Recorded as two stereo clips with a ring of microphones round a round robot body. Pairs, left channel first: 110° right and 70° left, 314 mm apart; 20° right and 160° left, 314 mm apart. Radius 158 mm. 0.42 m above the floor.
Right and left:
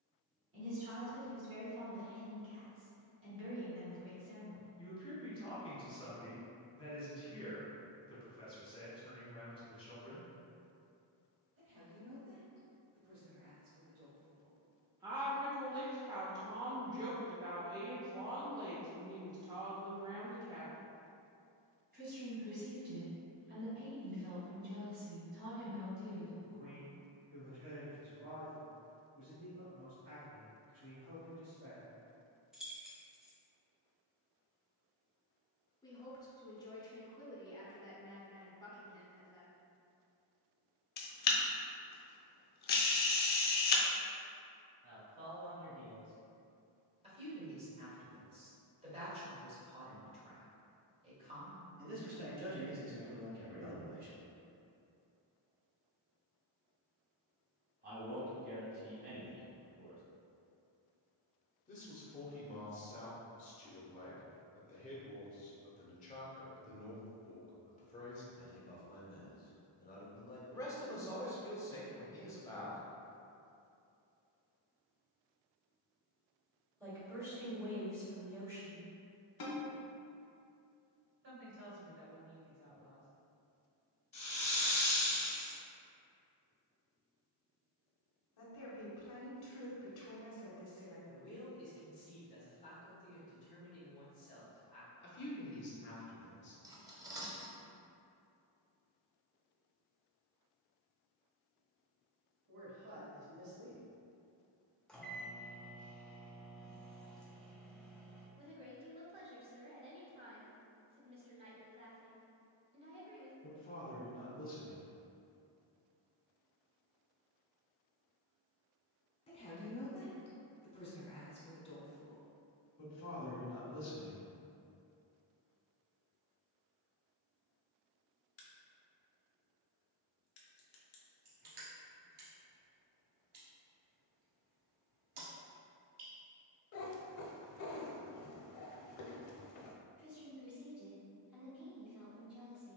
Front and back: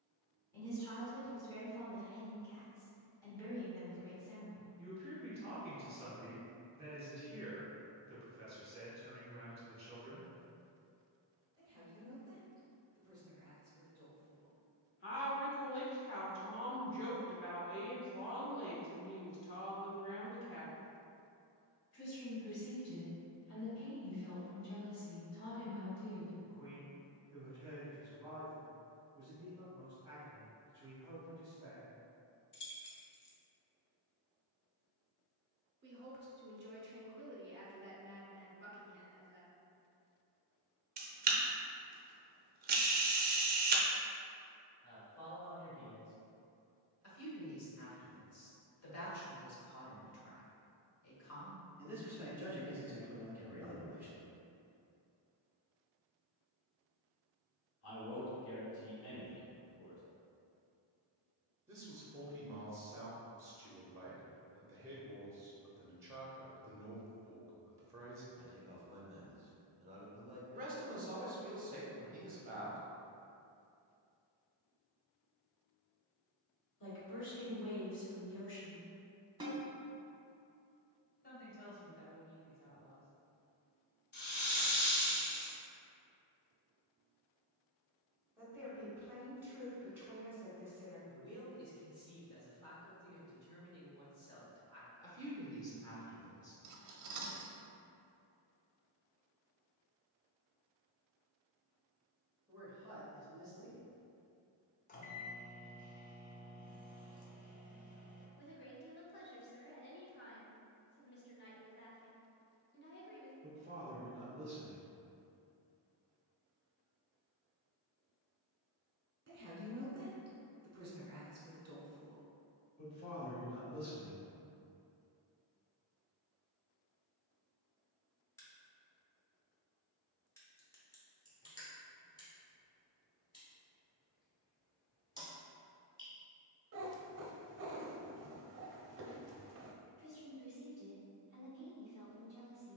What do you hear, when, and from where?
0.5 s a woman speaking: 55° left, 1.4 m
4.8 s a man speaking: 160° right, 1.3 m
11.6 s a woman speaking: 80° left, 1.9 m
15.0 s a woman speaking: 5° right, 0.9 m
21.9 s a woman speaking: 15° left, 1.5 m
26.4 s a man speaking: 85° left, 1.4 m
32.5 s keys jangling: 20° right, 0.6 m
35.8 s a woman speaking: straight behind, 1.0 m
41.0 s a camera shutter: 155° right, 0.5 m
44.8 s a man speaking: 55° left, 1.8 m
47.0 s a woman speaking: straight ahead, 1.4 m
51.8 s a man speaking: 80° left, 1.2 m
57.8 s a man speaking: 15° left, 1.5 m
61.7 s a man speaking: 135° right, 0.8 m
68.4 s a man speaking: 150° right, 0.9 m
70.5 s a man speaking: straight behind, 0.8 m
76.8 s a woman speaking: 10° right, 1.6 m
79.4 s a snare drum: 130° right, 1.1 m
81.2 s a woman speaking: 35° left, 1.7 m
84.1 s a hiss: 50° right, 1.3 m
88.4 s a woman speaking: 120° right, 1.5 m
91.1 s a man speaking: 75° right, 1.0 m
95.0 s a woman speaking: 95° right, 0.9 m
96.6 s cutlery clinking: 145° left, 0.6 m
102.5 s a man speaking: 80° left, 1.8 m
104.9 s a microwave: 30° right, 0.6 m
108.4 s a woman speaking: 5° left, 0.9 m
113.4 s a man speaking: 150° right, 1.2 m
119.3 s a woman speaking: 170° right, 1.0 m
122.8 s a man speaking: 80° right, 1.5 m
128.4 s a crack: 100° right, 0.8 m
131.2 s crushing: 55° left, 1.7 m
136.7 s a cat meowing: 150° right, 0.6 m
140.0 s a woman speaking: 15° right, 1.3 m